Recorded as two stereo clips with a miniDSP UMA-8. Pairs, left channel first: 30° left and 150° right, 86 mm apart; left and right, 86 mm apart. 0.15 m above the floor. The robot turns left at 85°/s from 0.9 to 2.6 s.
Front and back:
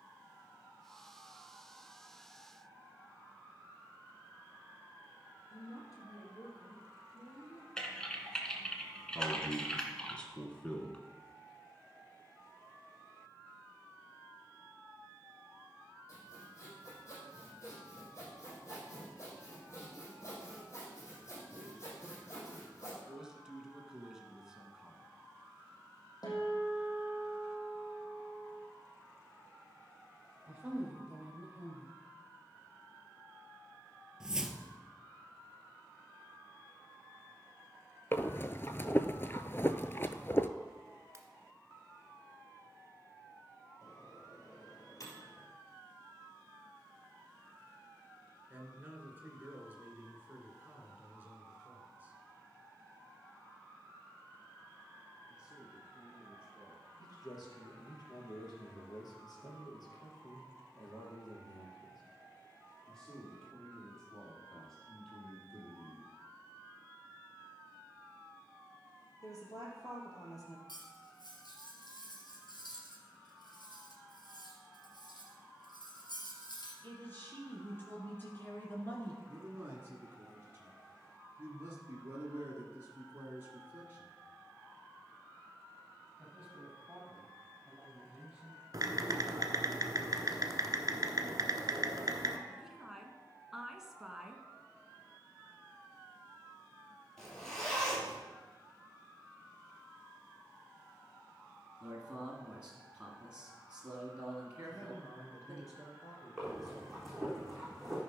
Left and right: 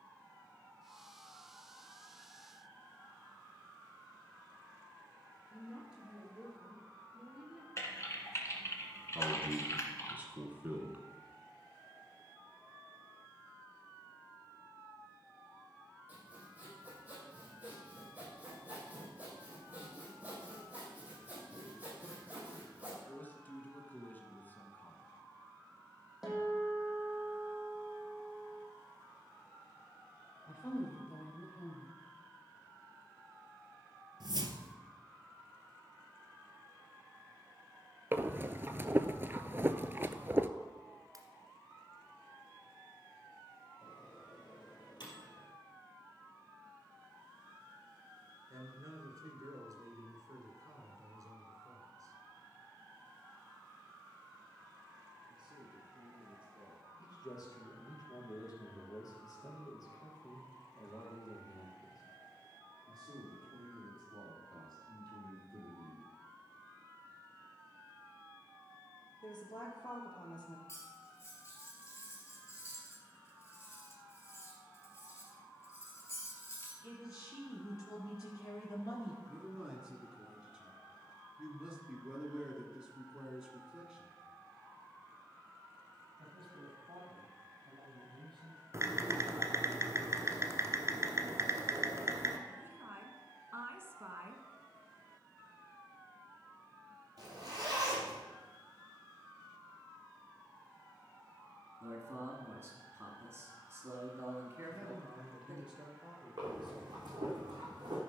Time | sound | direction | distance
5.5 | a woman speaking | 10° right | 3 m
7.8 | typing on a keyboard | 105° left | 1.5 m
9.2 | a man speaking | 40° right | 1.6 m
16.1 | sawing | 25° right | 5.5 m
23.1 | a man speaking | 135° left | 1.3 m
26.2 | a guitar | 5° right | 3.5 m
30.5 | a woman speaking | 145° left | 2.5 m
34.2 | a whoosh | 70° right | 1.0 m
38.1 | breathing | 30° right | 0.5 m
41.1 | a pop | 110° right | 1.4 m
43.8 | a microwave | 70° left | 2.5 m
48.5 | a man speaking | 95° right | 2 m
55.3 | a man speaking | 70° right | 5.5 m
57.0 | a man speaking | 55° left | 3.5 m
62.9 | a man speaking | 55° right | 4 m
69.2 | a woman speaking | 70° left | 3.5 m
70.7 | cutlery clinking | 35° left | 2 m
76.8 | a man speaking | 80° left | 2 m
79.3 | a man speaking | 170° right | 1.5 m
86.2 | a man speaking | 70° right | 4.5 m
88.7 | typing on a keyboard | 135° right | 1.2 m
92.5 | a woman speaking | 70° right | 1.3 m
97.2 | a zipper | 55° right | 4.5 m
101.8 | a man speaking | 90° right | 1.8 m
104.6 | a man speaking | 15° right | 3.5 m
106.4 | breathing | 60° right | 4 m